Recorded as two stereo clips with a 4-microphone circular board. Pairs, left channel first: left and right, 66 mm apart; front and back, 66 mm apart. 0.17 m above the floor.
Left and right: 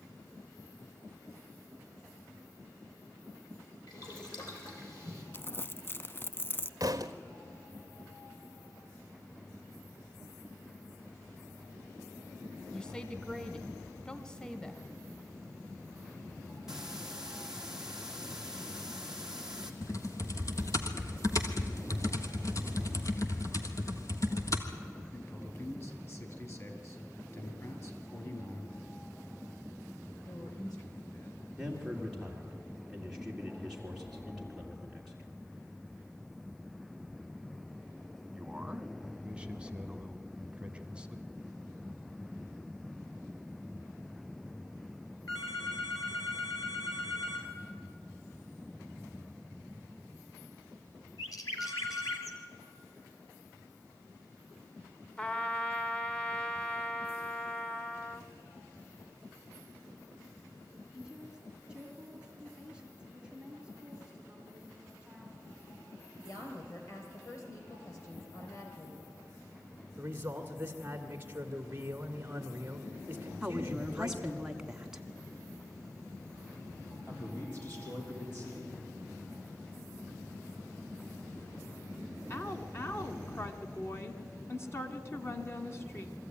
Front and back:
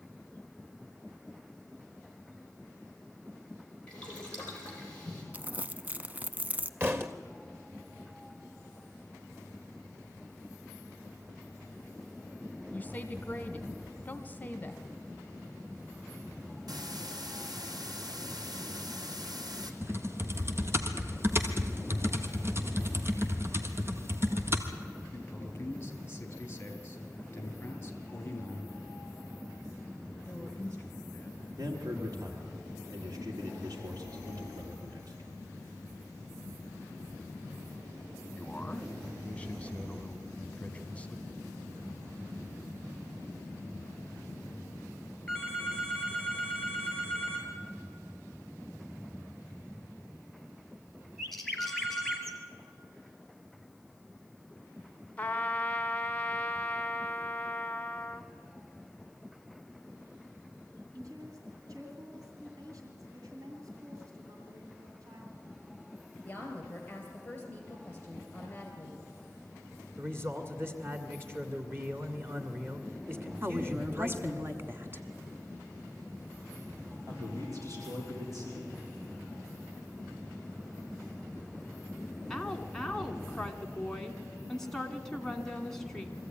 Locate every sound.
3.9 s boiling: 70° left, 4.5 m
5.3 s crumpling: 125° left, 0.5 m
6.8 s a thud: 125° right, 1.4 m
12.7 s a woman speaking: 25° left, 1.2 m
16.7 s a hiss: 170° right, 2 m
19.8 s typing on a keyboard: 130° left, 1.4 m
25.1 s a man speaking: 55° left, 3 m
30.2 s a woman speaking: 65° left, 3.5 m
31.6 s a man speaking: 175° left, 3 m
38.3 s a man speaking: 35° right, 1.1 m
45.3 s a phone ringing: 65° left, 3 m
51.2 s a bird: 85° left, 2.5 m
55.2 s a trumpet: 40° left, 1.0 m
60.9 s a woman speaking: 165° right, 2.5 m
66.2 s a woman speaking: 60° left, 3 m
70.0 s a man speaking: 140° right, 2 m
73.4 s a woman speaking: 160° right, 1.3 m
77.1 s a man speaking: 150° left, 6.5 m
82.3 s a woman speaking: 80° left, 1.5 m